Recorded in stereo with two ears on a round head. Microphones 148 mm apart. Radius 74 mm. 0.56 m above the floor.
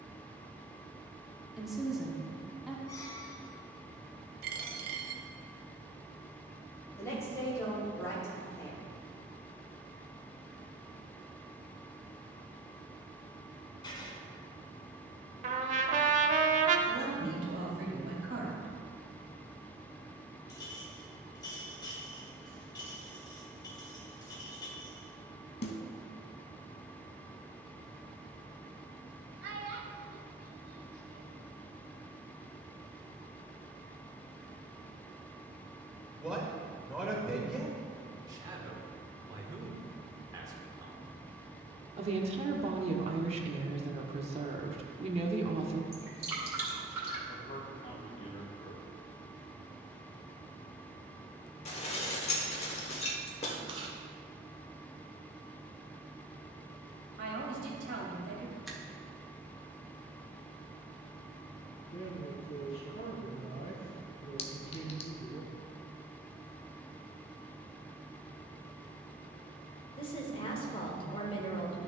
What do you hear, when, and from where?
1.6 s a woman speaking: centre (ahead or behind), 1.3 m
2.9 s a squeak: 20° left (ahead or behind), 1.3 m
4.4 s a dropped coin: 60° right (ahead or behind), 0.9 m
7.0 s a woman speaking: 20° left (ahead or behind), 3 m
13.8 s writing: 30° left (ahead or behind), 1.3 m
15.4 s a trumpet: 45° right (ahead or behind), 0.8 m
16.9 s a woman speaking: 65° right (ahead or behind), 3 m
20.5 s a clink: 25° left (ahead or behind), 2 m
25.6 s a snare drum: 65° left (ahead or behind), 0.8 m
29.4 s a child speaking: 65° right (ahead or behind), 1.6 m
36.2 s a man speaking: 5° right (ahead or behind), 1.7 m
38.3 s a man speaking: 25° right (ahead or behind), 1.3 m
42.0 s a woman speaking: 40° right (ahead or behind), 1.0 m
45.9 s dripping: 20° right (ahead or behind), 2.5 m
47.3 s a man speaking: 35° left (ahead or behind), 1.8 m
51.6 s dishes clattering: 40° left (ahead or behind), 1.1 m
53.7 s chewing: 35° right (ahead or behind), 1.4 m
57.2 s a woman speaking: 70° right (ahead or behind), 3 m
58.7 s a finger snap: centre (ahead or behind), 1.2 m
61.9 s a man speaking: 40° left (ahead or behind), 3 m
64.4 s a clink: 40° left (ahead or behind), 0.7 m
70.0 s a woman speaking: 35° left (ahead or behind), 1.4 m